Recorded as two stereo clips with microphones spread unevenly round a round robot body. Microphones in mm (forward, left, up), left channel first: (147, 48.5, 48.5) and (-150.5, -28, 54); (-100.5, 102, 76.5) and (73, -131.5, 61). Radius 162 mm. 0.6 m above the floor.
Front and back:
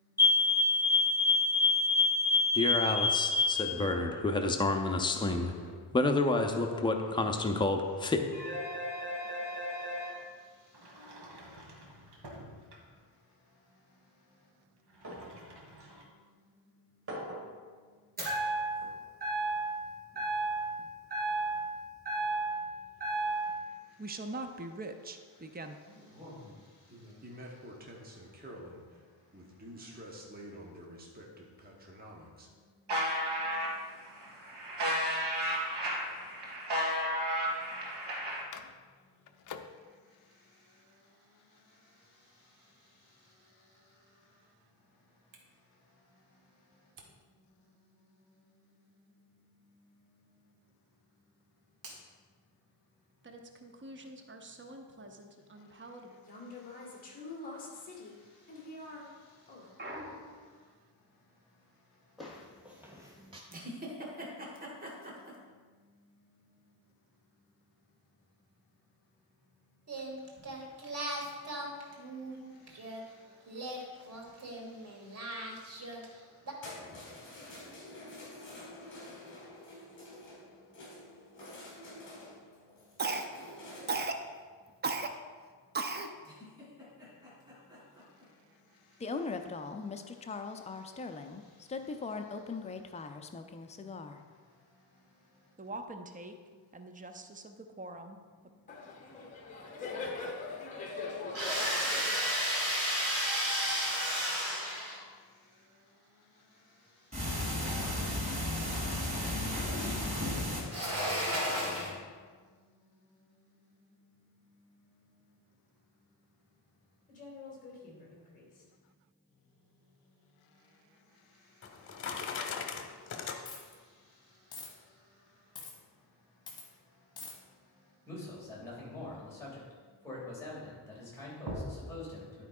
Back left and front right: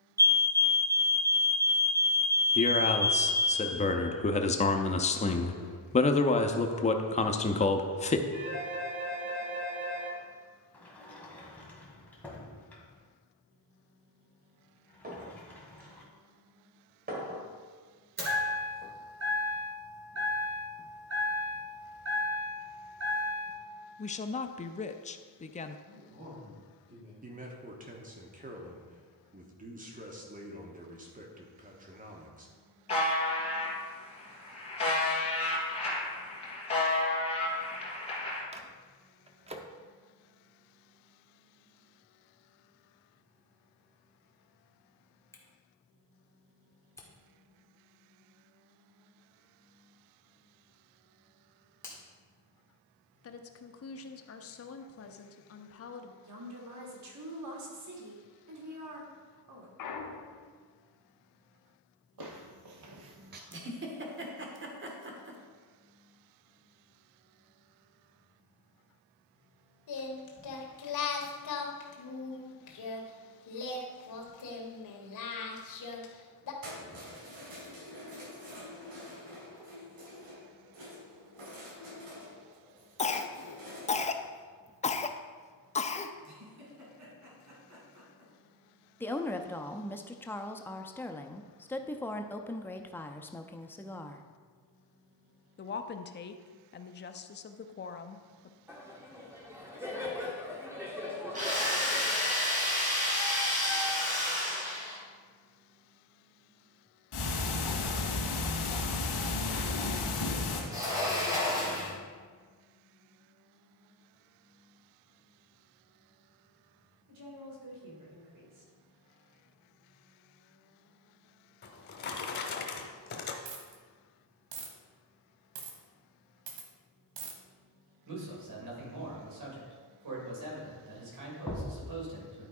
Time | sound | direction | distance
0.2 | a fire alarm | 100° right | 1.6 m
2.5 | a man speaking | 75° left | 0.7 m
8.3 | a phone ringing | 25° right | 3.5 m
10.7 | a sliding door | 150° right | 1.5 m
15.0 | a clink | 115° right | 1.6 m
18.2 | a chime | 105° right | 3 m
24.0 | a woman speaking | 175° left | 0.6 m
25.9 | a man speaking | 95° right | 2 m
27.2 | a man speaking | 110° right | 1.1 m
32.9 | a buzzer | 165° right | 2 m
38.5 | a microwave | 10° left | 0.6 m
45.3 | a camera shutter | 150° right | 1.3 m
51.8 | a finger snap | 150° right | 2 m
53.2 | a woman speaking | 150° left | 0.9 m
56.2 | a woman speaking | 45° right | 1.9 m
59.8 | a clunk | 135° left | 1.0 m
62.2 | footsteps | 75° right | 1.4 m
63.5 | a giggle | 100° right | 1.3 m
69.9 | singing | 150° left | 1.5 m
76.6 | keys jangling | 40° right | 4 m
83.0 | a cough | 175° left | 0.7 m
86.2 | a giggle | 90° right | 2.5 m
89.0 | a woman speaking | 45° left | 0.6 m
95.6 | a woman speaking | 150° left | 0.6 m
98.7 | laughter | 10° left | 1.1 m
101.3 | a drill | 120° right | 3.5 m
107.1 | ticking | 125° left | 1.7 m
110.7 | a sliding door | 130° right | 2.5 m
117.1 | a woman speaking | 50° right | 3.5 m
121.6 | a drawer | 70° left | 0.8 m
123.5 | a dropped coin | 60° right | 1.2 m
128.1 | a man speaking | 65° right | 3 m
131.5 | a thud | 150° right | 1.8 m